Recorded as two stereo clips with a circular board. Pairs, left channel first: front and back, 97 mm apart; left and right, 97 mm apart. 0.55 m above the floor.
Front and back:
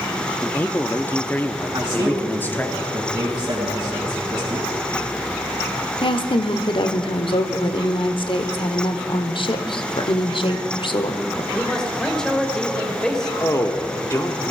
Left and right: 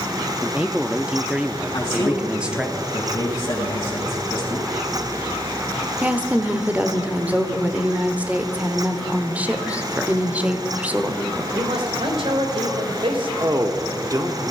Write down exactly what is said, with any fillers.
In April of eighteen thirty-one, they recommenced traffic with new settlement states existing. Past can happen a dozen times over where the United States had enough on the ships in the shape of sword. He must enter it in the face. Oh, don't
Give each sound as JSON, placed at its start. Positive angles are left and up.
{"t": 0.4, "sound": "a man speaking", "azimuth_deg": -30, "distance_m": 0.6}
{"t": 1.7, "sound": "a man speaking", "azimuth_deg": 145, "distance_m": 3.5}
{"t": 6.0, "sound": "a woman speaking", "azimuth_deg": -15, "distance_m": 1.2}
{"t": 11.5, "sound": "a man speaking", "azimuth_deg": -85, "distance_m": 2.5}
{"t": 13.4, "sound": "a man speaking", "azimuth_deg": -50, "distance_m": 1.2}